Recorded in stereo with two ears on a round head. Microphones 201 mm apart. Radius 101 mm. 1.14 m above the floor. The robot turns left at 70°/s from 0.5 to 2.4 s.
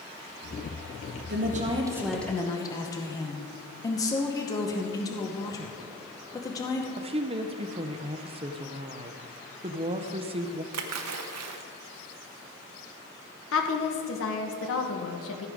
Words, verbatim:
Then the giant fled in the night after him, and so he drove him into a water. But the giant... A few minutes before the officers arrived, the dwarf received... Happiness desires that all the world should be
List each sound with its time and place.
1.3 s a woman speaking: 120° right, 0.9 m; by 6.9 s 160° left, 0.9 m
7.0 s a woman speaking: 25° right (ahead or behind), 0.5 m
10.7 s a splash: 80° right, 0.7 m
13.5 s a woman speaking: 60° left (ahead or behind), 1.2 m